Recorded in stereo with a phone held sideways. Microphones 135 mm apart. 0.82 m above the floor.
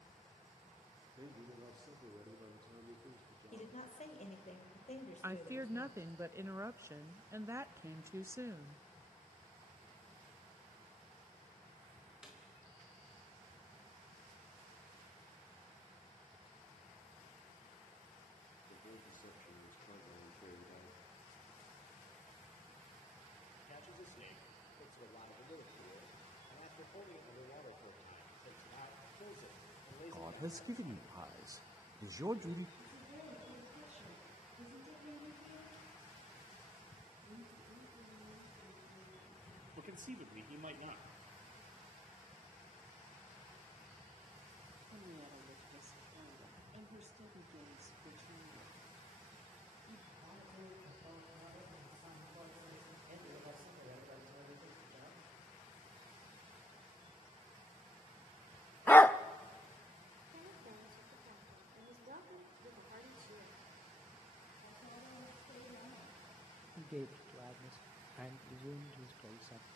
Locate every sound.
1.1 s a man speaking: 30° right (ahead or behind), 2 m
3.5 s a woman speaking: 60° left (ahead or behind), 3.5 m
5.2 s a woman speaking: 20° right (ahead or behind), 0.5 m
12.2 s a snare drum: 5° right (ahead or behind), 4 m
18.7 s a man speaking: 70° left (ahead or behind), 1.9 m
23.6 s a man speaking: 60° left (ahead or behind), 3 m
30.1 s a man speaking: 25° right (ahead or behind), 0.6 m
32.8 s a woman speaking: 55° right (ahead or behind), 7 m
37.2 s a woman speaking: 80° right, 8 m
39.8 s a man speaking: 65° right (ahead or behind), 1.7 m
44.9 s a woman speaking: 50° right (ahead or behind), 1.8 m
50.1 s a man speaking: 45° right (ahead or behind), 4 m
53.1 s a man speaking: 80° right, 4.5 m
58.9 s a dog barking: 15° left (ahead or behind), 0.5 m
60.3 s a woman speaking: 80° right, 2.5 m
64.6 s a woman speaking: 80° left, 5.5 m
66.8 s a man speaking: 10° right (ahead or behind), 0.7 m